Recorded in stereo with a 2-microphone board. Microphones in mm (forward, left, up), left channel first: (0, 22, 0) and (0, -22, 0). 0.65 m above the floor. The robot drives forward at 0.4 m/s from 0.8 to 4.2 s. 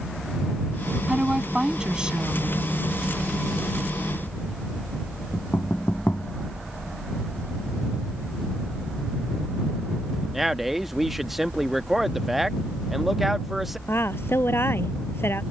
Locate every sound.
1.1 s a woman speaking: 20° right (ahead or behind)
5.3 s knocking: 55° left (ahead or behind)
10.3 s a man speaking: 5° right (ahead or behind)
13.9 s a woman speaking: 70° left (ahead or behind)